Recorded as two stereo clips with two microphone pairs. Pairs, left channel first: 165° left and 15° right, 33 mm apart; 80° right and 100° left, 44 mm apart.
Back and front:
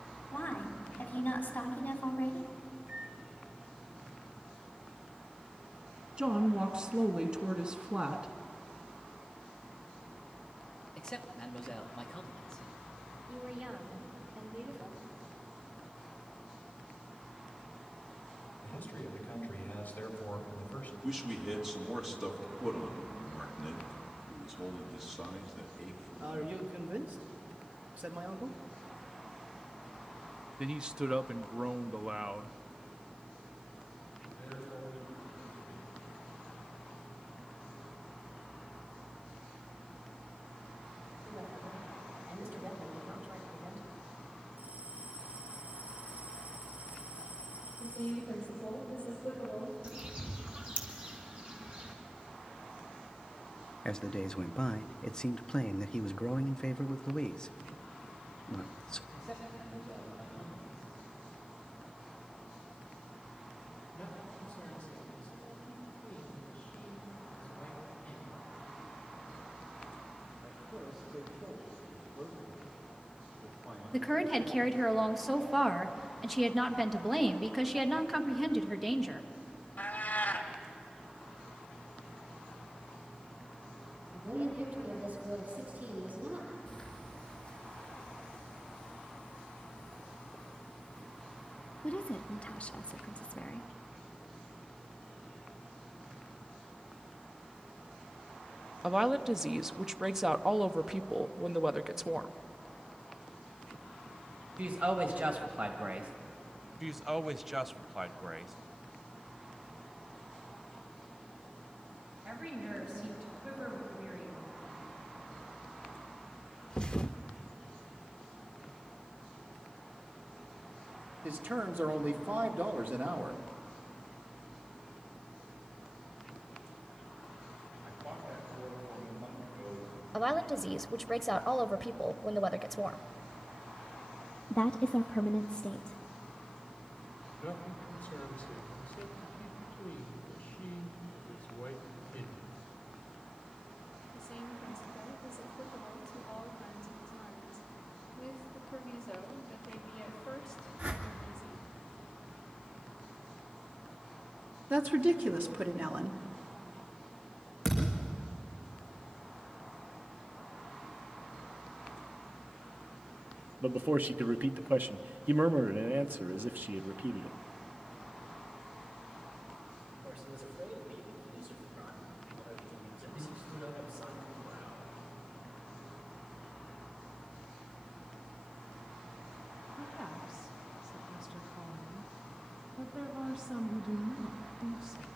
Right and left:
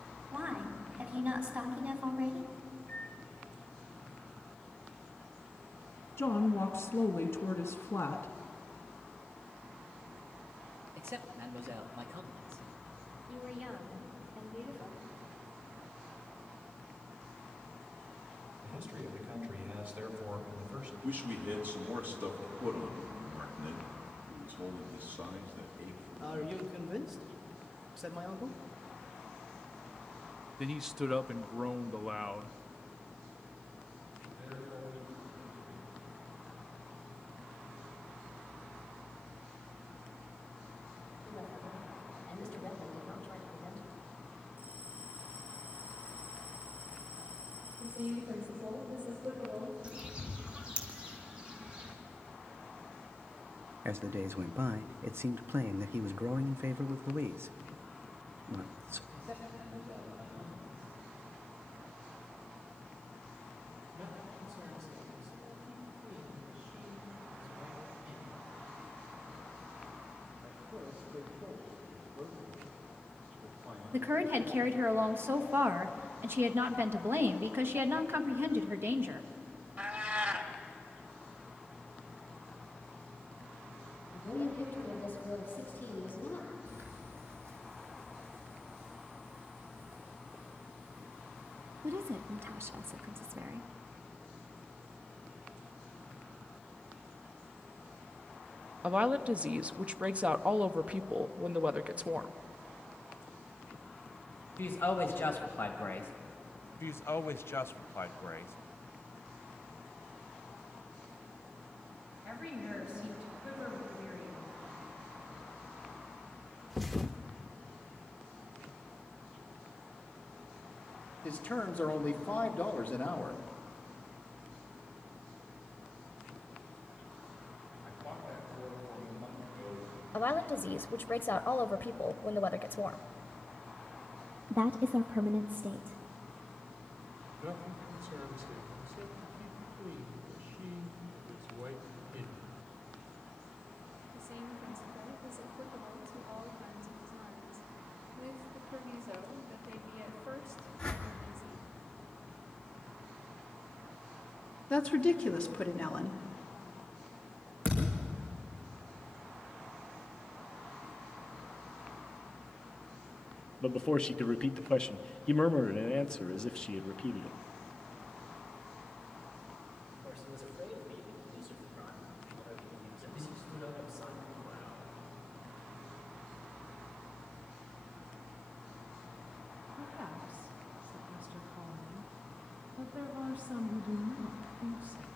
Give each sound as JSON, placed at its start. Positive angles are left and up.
{"t": 0.3, "sound": "a woman speaking", "azimuth_deg": 135, "distance_m": 3.0}
{"t": 2.9, "sound": "a microwave", "azimuth_deg": -35, "distance_m": 1.7}
{"t": 6.2, "sound": "a woman speaking", "azimuth_deg": -65, "distance_m": 1.4}
{"t": 11.0, "sound": "a man speaking", "azimuth_deg": 90, "distance_m": 1.6}
{"t": 13.3, "sound": "a woman speaking", "azimuth_deg": 30, "distance_m": 3.0}
{"t": 18.6, "sound": "a man speaking", "azimuth_deg": 125, "distance_m": 3.5}
{"t": 21.0, "sound": "a man speaking", "azimuth_deg": 60, "distance_m": 3.0}
{"t": 26.2, "sound": "a man speaking", "azimuth_deg": 10, "distance_m": 1.9}
{"t": 30.6, "sound": "a man speaking", "azimuth_deg": 25, "distance_m": 0.6}
{"t": 34.3, "sound": "a man speaking", "azimuth_deg": 110, "distance_m": 6.0}
{"t": 41.2, "sound": "a woman speaking", "azimuth_deg": -15, "distance_m": 5.5}
{"t": 44.6, "sound": "a bell", "azimuth_deg": -35, "distance_m": 6.0}
{"t": 47.8, "sound": "a woman speaking", "azimuth_deg": 140, "distance_m": 7.5}
{"t": 49.8, "sound": "a bird", "azimuth_deg": 30, "distance_m": 2.5}
{"t": 53.9, "sound": "a man speaking", "azimuth_deg": 95, "distance_m": 0.8}
{"t": 59.1, "sound": "a man speaking", "azimuth_deg": 60, "distance_m": 5.0}
{"t": 63.9, "sound": "a man speaking", "azimuth_deg": 100, "distance_m": 9.0}
{"t": 70.4, "sound": "a man speaking", "azimuth_deg": 50, "distance_m": 2.5}
{"t": 73.9, "sound": "a woman speaking", "azimuth_deg": 70, "distance_m": 1.3}
{"t": 79.8, "sound": "a cat meowing", "azimuth_deg": 135, "distance_m": 1.8}
{"t": 84.1, "sound": "a woman speaking", "azimuth_deg": -45, "distance_m": 10.0}
{"t": 86.7, "sound": "footsteps", "azimuth_deg": 85, "distance_m": 2.5}
{"t": 91.8, "sound": "a woman speaking", "azimuth_deg": 110, "distance_m": 0.6}
{"t": 98.8, "sound": "a woman speaking", "azimuth_deg": 50, "distance_m": 0.7}
{"t": 104.6, "sound": "a woman speaking", "azimuth_deg": -50, "distance_m": 1.4}
{"t": 106.8, "sound": "a woman speaking", "azimuth_deg": -95, "distance_m": 0.6}
{"t": 112.2, "sound": "a woman speaking", "azimuth_deg": 30, "distance_m": 7.5}
{"t": 116.7, "sound": "a thud", "azimuth_deg": 180, "distance_m": 0.6}
{"t": 121.2, "sound": "a man speaking", "azimuth_deg": -25, "distance_m": 1.4}
{"t": 127.8, "sound": "a man speaking", "azimuth_deg": 15, "distance_m": 8.0}
{"t": 130.1, "sound": "a woman speaking", "azimuth_deg": -100, "distance_m": 0.6}
{"t": 134.5, "sound": "a woman speaking", "azimuth_deg": 110, "distance_m": 0.5}
{"t": 137.4, "sound": "a man speaking", "azimuth_deg": 120, "distance_m": 2.0}
{"t": 144.1, "sound": "a woman speaking", "azimuth_deg": 90, "distance_m": 2.5}
{"t": 150.8, "sound": "a whoosh", "azimuth_deg": -15, "distance_m": 2.5}
{"t": 154.7, "sound": "a woman speaking", "azimuth_deg": -20, "distance_m": 1.2}
{"t": 157.7, "sound": "a thud", "azimuth_deg": 65, "distance_m": 6.0}
{"t": 163.6, "sound": "a man speaking", "azimuth_deg": -10, "distance_m": 0.9}
{"t": 170.0, "sound": "a man speaking", "azimuth_deg": 15, "distance_m": 5.5}
{"t": 173.1, "sound": "a man speaking", "azimuth_deg": -20, "distance_m": 9.5}
{"t": 179.8, "sound": "a woman speaking", "azimuth_deg": 45, "distance_m": 1.4}